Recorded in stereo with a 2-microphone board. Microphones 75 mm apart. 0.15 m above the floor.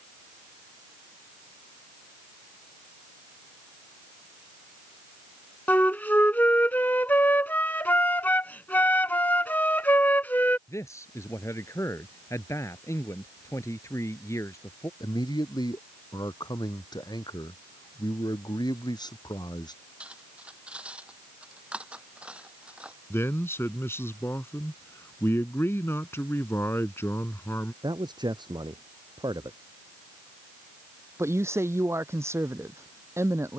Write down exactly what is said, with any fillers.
This is what had occurred at Bath, England, twenty-three years before. Immediately on our coming to anchor, we were agreeably surprised. Then, said Missus Boffin, we agree not to revive John Harm. That was Jeff's money, part of it. But you say you are conservative, eminently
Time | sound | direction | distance
5.7 | a flute | 25° left (ahead or behind) | ?
10.7 | a man speaking | 40° left (ahead or behind) | ?
15.0 | a man speaking | 70° left (ahead or behind) | ?
20.0 | cutlery clinking | 15° right (ahead or behind) | ?
23.1 | a man speaking | 35° left (ahead or behind) | ?
27.8 | a man speaking | 80° right | ?
31.2 | a man speaking | 35° right (ahead or behind) | ?